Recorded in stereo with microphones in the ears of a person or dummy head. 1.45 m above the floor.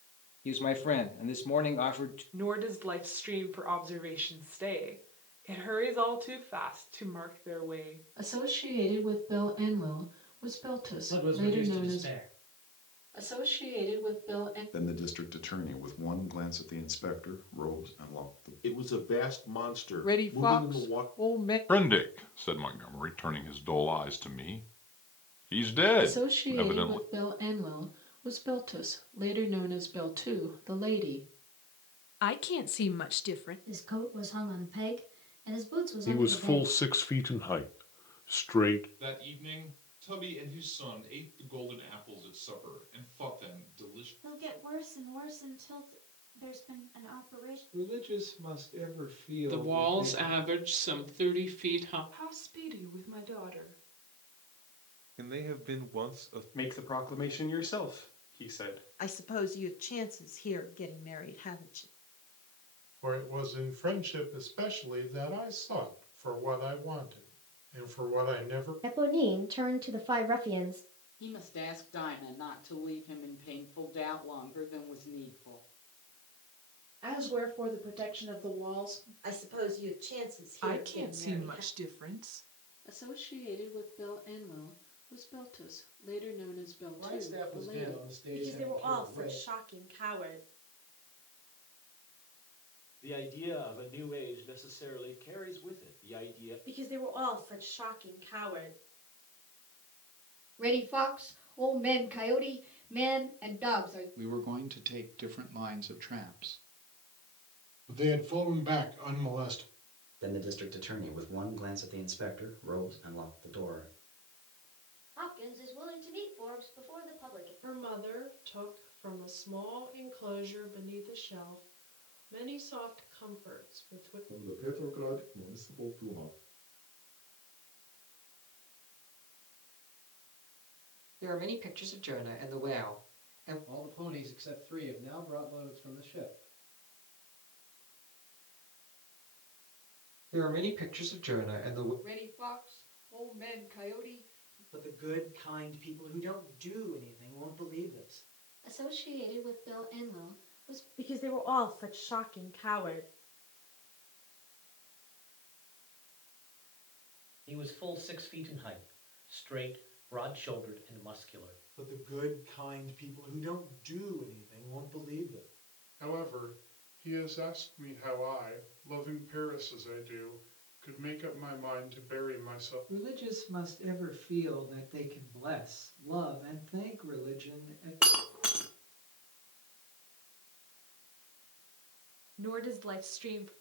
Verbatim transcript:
He was my friend, and this morning offered to... Nor does life stream for observation stay. It hurries all too fast to mark their way. Associated with Bel Enlil was Beltus, was later known as... Associated with Bel Enlil... Then the district attorney, with one glance at the inspector, rose and locked the... It was a vast monster. Reddy Fox, old man... Prendick, said Montgomery, turning his dull eyes to me. He's dead. Associated evidently. With Bel Enlil was Beltus, later known as Beltu, the lady. I can't see much different. His coat was hung on a peg, and his boots was. He was full peg. six feet in height, straight. That evening, Tubby and his son ate the golden apples at supper and thought them delicious. They'll get worse and worse until th there's been an operation. Religious must ever feel. The walls average some thirty feet high. How speedy with my daughter. Can they have been once a... Make the proclamation yourself, he said. I suppose you have chances here of getting married, haven't you? For it was in friendship especially that I sought for what I wanted, and for what I never... Eponine turned to the five ruffians. He must ask Dinah not to leave him in painful doubt longer than was needful. As wherefore the protection of the walls, I suppose you have chances here. I can't see much difference. Associated with Bel Enlil was Beltus, later known as Beltu, the lady. Because they were all such shocking cowards. The idea of a new age necessarily carries with it the idea... Because they were all such shocking cowards. Reddy Fox, Old Man Coyote, Man, and Dogs are... We were going to take different lines of tramps. But they had fallen back unmolested. Then the district attorney, with one glance at the inspector, rose and locked the door. Hopkins is willing to meet Forbes before the public. Her mother took from a small enclosure beneath a shelf many soft comforts with which... From the Petrograd Municipal Duma. There are many pictures of Jonah and the whale, and all the ponies except three have now brought loads from the ship. There are many pictures of Jonah and the... Reddy Fox, Old Man Coyote... But the good, kind people who don't do anything won't believe this. Associated with Bel Enlil was... Because they were all such shocking cowards. He was full six feet in height, straight, broad-shouldered, and muscular. But the good, kind people who don't do anything won't believe this. However, he has asked me how I, loving Paris as I do, could make up my mind to bury myself. Religious must ever feel that they can bless, love, and thank religion. And... Nor does life stream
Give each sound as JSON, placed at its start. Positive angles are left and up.
{"t": 0.5, "sound": "a man speaking", "side_deg": 35, "distance_m": 1.0}
{"t": 2.3, "sound": "a woman speaking", "side_deg": -15, "distance_m": 1.7}
{"t": 8.2, "sound": "a woman speaking", "side_deg": -30, "distance_m": 3.0}
{"t": 11.1, "sound": "a man speaking", "side_deg": -75, "distance_m": 3.5}
{"t": 13.1, "sound": "a woman speaking", "side_deg": -15, "distance_m": 4.5}
{"t": 14.7, "sound": "a man speaking", "side_deg": 55, "distance_m": 1.3}
{"t": 18.6, "sound": "a man speaking", "side_deg": 70, "distance_m": 1.0}
{"t": 20.0, "sound": "a woman speaking", "side_deg": 20, "distance_m": 0.7}
{"t": 21.7, "sound": "a man speaking", "side_deg": 10, "distance_m": 0.5}
{"t": 26.0, "sound": "a woman speaking", "side_deg": -20, "distance_m": 1.6}
{"t": 32.2, "sound": "a woman speaking", "side_deg": 55, "distance_m": 0.7}
{"t": 33.7, "sound": "a woman speaking", "side_deg": -80, "distance_m": 3.0}
{"t": 36.1, "sound": "a man speaking", "side_deg": 15, "distance_m": 0.6}
{"t": 39.0, "sound": "a man speaking", "side_deg": -40, "distance_m": 2.5}
{"t": 44.2, "sound": "a woman speaking", "side_deg": -85, "distance_m": 3.0}
{"t": 47.7, "sound": "a man speaking", "side_deg": -40, "distance_m": 4.0}
{"t": 49.5, "sound": "a woman speaking", "side_deg": -40, "distance_m": 1.5}
{"t": 52.1, "sound": "a woman speaking", "side_deg": -80, "distance_m": 2.5}
{"t": 55.2, "sound": "a man speaking", "side_deg": -55, "distance_m": 0.8}
{"t": 56.5, "sound": "a man speaking", "side_deg": 20, "distance_m": 1.7}
{"t": 59.0, "sound": "a woman speaking", "side_deg": 40, "distance_m": 1.0}
{"t": 63.0, "sound": "a man speaking", "side_deg": -85, "distance_m": 3.5}
{"t": 68.8, "sound": "a woman speaking", "side_deg": -25, "distance_m": 1.3}
{"t": 71.2, "sound": "a woman speaking", "side_deg": 65, "distance_m": 1.3}
{"t": 77.0, "sound": "a woman speaking", "side_deg": -30, "distance_m": 2.0}
{"t": 79.2, "sound": "a woman speaking", "side_deg": -50, "distance_m": 4.0}
{"t": 80.6, "sound": "a woman speaking", "side_deg": -70, "distance_m": 1.2}
{"t": 82.8, "sound": "a woman speaking", "side_deg": 15, "distance_m": 1.5}
{"t": 87.0, "sound": "a man speaking", "side_deg": -75, "distance_m": 4.0}
{"t": 88.3, "sound": "a woman speaking", "side_deg": -50, "distance_m": 1.7}
{"t": 93.0, "sound": "a man speaking", "side_deg": 15, "distance_m": 1.9}
{"t": 96.7, "sound": "a woman speaking", "side_deg": -15, "distance_m": 3.0}
{"t": 100.6, "sound": "a woman speaking", "side_deg": -10, "distance_m": 2.5}
{"t": 104.2, "sound": "a man speaking", "side_deg": -45, "distance_m": 1.4}
{"t": 107.9, "sound": "a man speaking", "side_deg": -25, "distance_m": 2.5}
{"t": 110.2, "sound": "a man speaking", "side_deg": -85, "distance_m": 4.0}
{"t": 115.2, "sound": "a woman speaking", "side_deg": -10, "distance_m": 4.5}
{"t": 117.6, "sound": "a woman speaking", "side_deg": -60, "distance_m": 5.0}
{"t": 124.3, "sound": "a man speaking", "side_deg": -65, "distance_m": 2.0}
{"t": 131.2, "sound": "a man speaking", "side_deg": -70, "distance_m": 2.0}
{"t": 133.7, "sound": "a man speaking", "side_deg": -65, "distance_m": 4.0}
{"t": 140.3, "sound": "a man speaking", "side_deg": -80, "distance_m": 4.5}
{"t": 142.0, "sound": "a woman speaking", "side_deg": -10, "distance_m": 3.0}
{"t": 144.7, "sound": "a man speaking", "side_deg": -45, "distance_m": 5.5}
{"t": 148.6, "sound": "a woman speaking", "side_deg": -55, "distance_m": 5.5}
{"t": 151.0, "sound": "a woman speaking", "side_deg": 15, "distance_m": 0.9}
{"t": 157.5, "sound": "a man speaking", "side_deg": -10, "distance_m": 2.5}
{"t": 161.8, "sound": "a man speaking", "side_deg": -45, "distance_m": 5.5}
{"t": 166.0, "sound": "a man speaking", "side_deg": -55, "distance_m": 5.5}
{"t": 172.9, "sound": "a man speaking", "side_deg": -75, "distance_m": 1.7}
{"t": 178.0, "sound": "breaking glass", "side_deg": -5, "distance_m": 1.1}
{"t": 182.4, "sound": "a woman speaking", "side_deg": -75, "distance_m": 1.2}